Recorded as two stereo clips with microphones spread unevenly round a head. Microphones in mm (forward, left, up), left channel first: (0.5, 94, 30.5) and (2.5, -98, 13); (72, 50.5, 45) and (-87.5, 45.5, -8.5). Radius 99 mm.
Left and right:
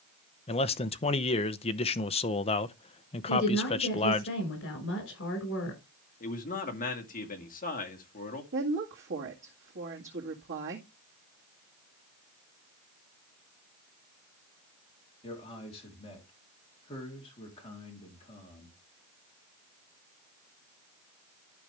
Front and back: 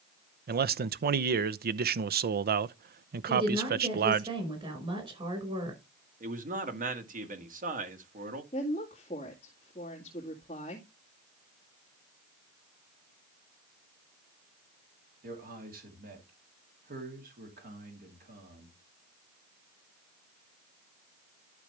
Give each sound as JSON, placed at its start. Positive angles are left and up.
{"t": 0.5, "sound": "a man speaking", "azimuth_deg": 155, "distance_m": 0.7}
{"t": 3.3, "sound": "a woman speaking", "azimuth_deg": 120, "distance_m": 5.0}
{"t": 6.2, "sound": "a man speaking", "azimuth_deg": 140, "distance_m": 2.0}
{"t": 8.5, "sound": "a woman speaking", "azimuth_deg": -60, "distance_m": 2.0}
{"t": 15.2, "sound": "a man speaking", "azimuth_deg": 155, "distance_m": 3.5}